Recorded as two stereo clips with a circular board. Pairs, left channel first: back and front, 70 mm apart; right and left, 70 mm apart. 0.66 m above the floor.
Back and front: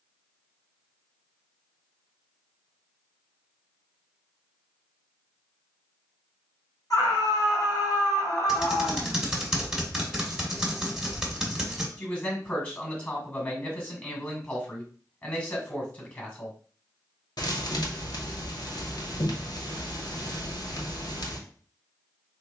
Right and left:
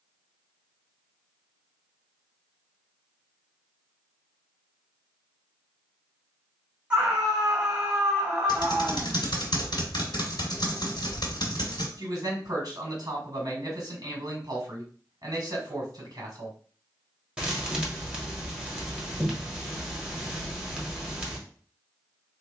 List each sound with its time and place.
6.9 s a scream: 160° left, 2 m
8.5 s typing on a keyboard: 80° right, 1.3 m
12.0 s a man speaking: 115° left, 1.9 m
17.4 s a thud: 170° left, 1.2 m